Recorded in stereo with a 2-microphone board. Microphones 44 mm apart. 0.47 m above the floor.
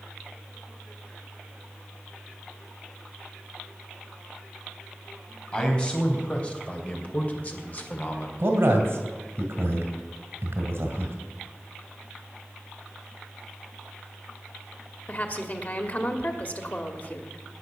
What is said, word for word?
I am so impressed by the importance of this phenomenon. Obraz, declared Mikawazaki. Perhaps you think I am come on purpose to quarrel with you.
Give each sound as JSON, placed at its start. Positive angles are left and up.
{"t": 5.5, "sound": "a man speaking", "side_deg": 25, "distance_m": 3.5}
{"t": 8.4, "sound": "a man speaking", "side_deg": -65, "distance_m": 2.5}
{"t": 15.1, "sound": "a woman speaking", "side_deg": 35, "distance_m": 1.5}